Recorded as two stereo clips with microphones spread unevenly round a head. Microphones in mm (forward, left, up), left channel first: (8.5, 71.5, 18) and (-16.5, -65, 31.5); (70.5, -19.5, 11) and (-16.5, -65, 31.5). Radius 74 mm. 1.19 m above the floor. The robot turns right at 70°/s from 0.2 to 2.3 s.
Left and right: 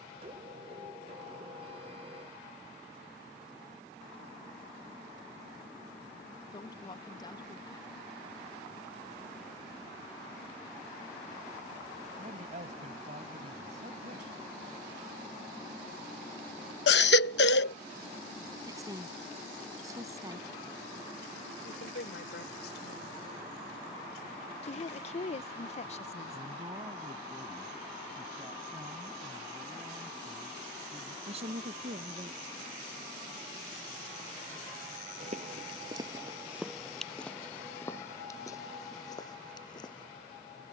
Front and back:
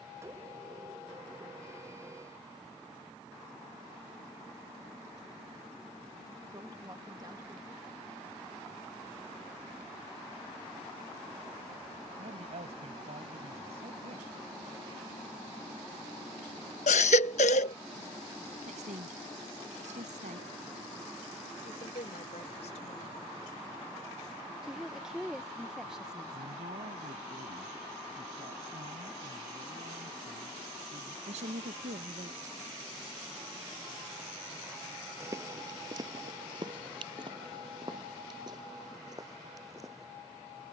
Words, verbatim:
Don't walk in darkness. Nobody else could have thought it was so quick. sixteen. Swiss steak. You can bring my breakfast tomorrow. Do you hear that curious infectiousness? I shall never feel her weight.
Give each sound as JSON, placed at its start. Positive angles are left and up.
{"t": 6.5, "sound": "a woman speaking", "azimuth_deg": 140}
{"t": 12.2, "sound": "a man speaking", "azimuth_deg": -140}
{"t": 16.9, "sound": "a baby crying", "azimuth_deg": 70}
{"t": 18.6, "sound": "a woman speaking", "azimuth_deg": -170}
{"t": 21.6, "sound": "a woman speaking", "azimuth_deg": 65}
{"t": 24.6, "sound": "a woman speaking", "azimuth_deg": 120}
{"t": 26.3, "sound": "a man speaking", "azimuth_deg": -160}
{"t": 31.3, "sound": "a woman speaking", "azimuth_deg": -150}
{"t": 35.2, "sound": "footsteps", "azimuth_deg": -110}